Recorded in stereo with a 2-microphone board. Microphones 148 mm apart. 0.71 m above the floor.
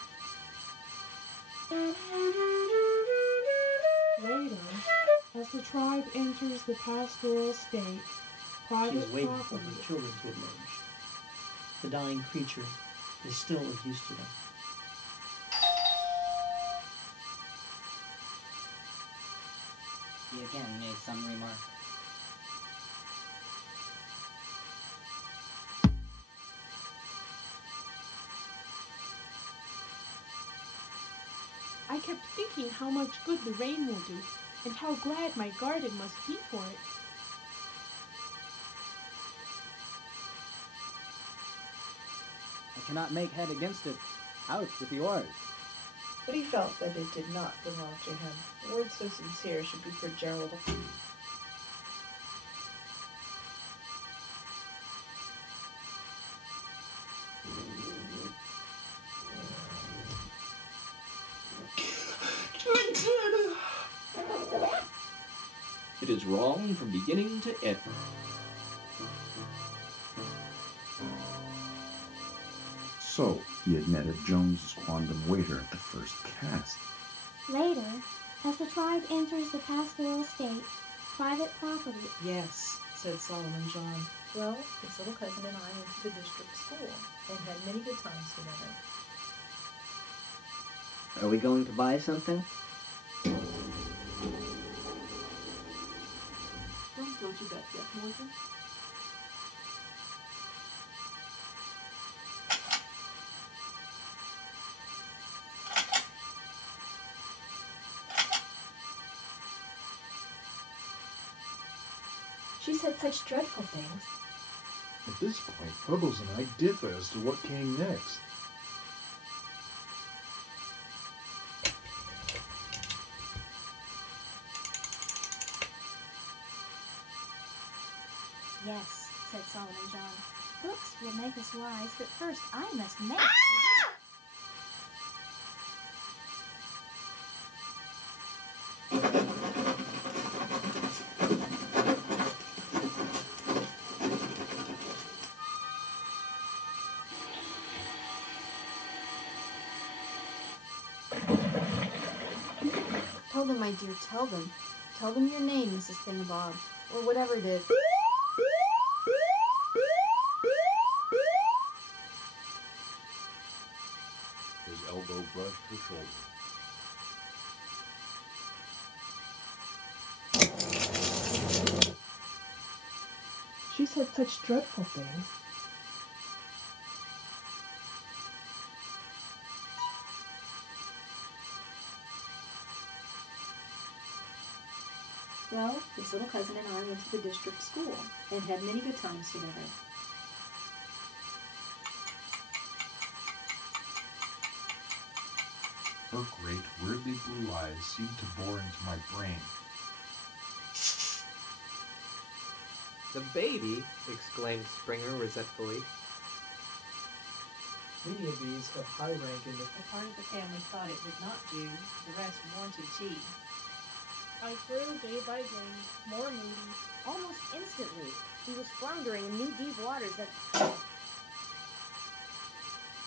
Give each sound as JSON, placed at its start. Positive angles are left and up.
{"t": 1.7, "sound": "a flute", "side_deg": -40, "distance_m": 0.8}
{"t": 4.2, "sound": "a woman speaking", "side_deg": 50, "distance_m": 0.8}
{"t": 8.8, "sound": "a man speaking", "side_deg": -55, "distance_m": 0.9}
{"t": 15.5, "sound": "a doorbell", "side_deg": -55, "distance_m": 3.0}
{"t": 20.3, "sound": "a man speaking", "side_deg": -40, "distance_m": 1.3}
{"t": 25.8, "sound": "a thud", "side_deg": 25, "distance_m": 0.6}
{"t": 31.9, "sound": "a woman speaking", "side_deg": 5, "distance_m": 0.9}
{"t": 42.8, "sound": "a man speaking", "side_deg": -25, "distance_m": 0.5}
{"t": 46.3, "sound": "a woman speaking", "side_deg": -65, "distance_m": 1.7}
{"t": 50.7, "sound": "a thud", "side_deg": -85, "distance_m": 1.8}
{"t": 57.4, "sound": "a zipper", "side_deg": -60, "distance_m": 1.1}
{"t": 61.8, "sound": "a sneeze", "side_deg": -45, "distance_m": 1.0}
{"t": 64.1, "sound": "a zipper", "side_deg": -50, "distance_m": 0.9}
{"t": 66.0, "sound": "a man speaking", "side_deg": -55, "distance_m": 1.2}
{"t": 67.8, "sound": "a piano", "side_deg": -35, "distance_m": 0.8}
{"t": 73.0, "sound": "a man speaking", "side_deg": -15, "distance_m": 0.7}
{"t": 77.5, "sound": "a woman speaking", "side_deg": -35, "distance_m": 1.1}
{"t": 82.2, "sound": "a woman speaking", "side_deg": -45, "distance_m": 1.3}
{"t": 84.3, "sound": "a woman speaking", "side_deg": -5, "distance_m": 1.0}
{"t": 91.2, "sound": "a man speaking", "side_deg": 15, "distance_m": 1.0}
{"t": 93.2, "sound": "a sliding door", "side_deg": -60, "distance_m": 0.9}
{"t": 97.0, "sound": "a woman speaking", "side_deg": -35, "distance_m": 1.2}
{"t": 102.5, "sound": "a camera shutter", "side_deg": -70, "distance_m": 2.0}
{"t": 112.6, "sound": "a woman speaking", "side_deg": -65, "distance_m": 1.9}
{"t": 115.1, "sound": "a man speaking", "side_deg": -30, "distance_m": 1.2}
{"t": 121.6, "sound": "a camera shutter", "side_deg": -45, "distance_m": 0.9}
{"t": 128.6, "sound": "a woman speaking", "side_deg": -15, "distance_m": 1.0}
{"t": 133.2, "sound": "a scream", "side_deg": 20, "distance_m": 0.7}
{"t": 138.9, "sound": "writing", "side_deg": -55, "distance_m": 0.9}
{"t": 145.4, "sound": "a flute", "side_deg": -60, "distance_m": 1.6}
{"t": 147.1, "sound": "a blender", "side_deg": -55, "distance_m": 1.9}
{"t": 151.1, "sound": "a splash", "side_deg": -15, "distance_m": 1.3}
{"t": 153.3, "sound": "a woman speaking", "side_deg": 30, "distance_m": 0.6}
{"t": 157.7, "sound": "an alarm", "side_deg": -20, "distance_m": 1.0}
{"t": 164.7, "sound": "a man speaking", "side_deg": 40, "distance_m": 0.8}
{"t": 170.3, "sound": "a bird", "side_deg": 5, "distance_m": 0.7}
{"t": 173.7, "sound": "a woman speaking", "side_deg": -30, "distance_m": 0.6}
{"t": 179.8, "sound": "a violin", "side_deg": 20, "distance_m": 1.2}
{"t": 185.5, "sound": "a woman speaking", "side_deg": -60, "distance_m": 1.7}
{"t": 191.8, "sound": "ticking", "side_deg": -25, "distance_m": 0.9}
{"t": 196.1, "sound": "a man speaking", "side_deg": 5, "distance_m": 1.2}
{"t": 200.7, "sound": "a dropped coin", "side_deg": -55, "distance_m": 1.6}
{"t": 203.1, "sound": "a man speaking", "side_deg": 20, "distance_m": 0.6}
{"t": 208.0, "sound": "a man speaking", "side_deg": -55, "distance_m": 1.6}
{"t": 209.7, "sound": "a woman speaking", "side_deg": -55, "distance_m": 2.5}
{"t": 214.4, "sound": "a woman speaking", "side_deg": -60, "distance_m": 1.6}
{"t": 217.0, "sound": "a woman speaking", "side_deg": -15, "distance_m": 0.6}
{"t": 220.5, "sound": "a door slam", "side_deg": -60, "distance_m": 1.9}